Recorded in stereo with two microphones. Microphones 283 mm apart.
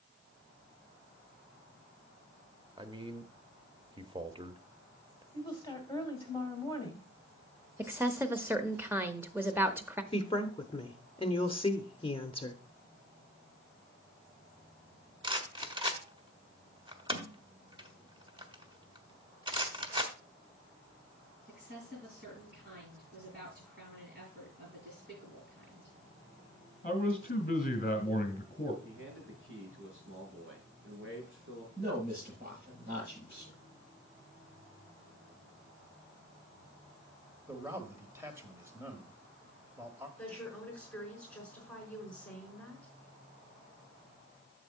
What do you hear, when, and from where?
2.8 s a man speaking: 15° right (ahead or behind), 0.9 m
5.3 s a woman speaking: 15° left (ahead or behind), 2.5 m
7.8 s a woman speaking: 10° right (ahead or behind), 0.8 m
10.1 s a woman speaking: 20° left (ahead or behind), 0.8 m
15.2 s a rattle: 15° right (ahead or behind), 1.3 m
21.4 s a woman speaking: 35° right (ahead or behind), 7.5 m
26.8 s a man speaking: 30° left (ahead or behind), 2 m
28.8 s a man speaking: 45° right (ahead or behind), 5 m
31.8 s a man speaking: 35° right (ahead or behind), 7 m
37.5 s a man speaking: 10° right (ahead or behind), 1.6 m
40.2 s a woman speaking: 5° left (ahead or behind), 4.5 m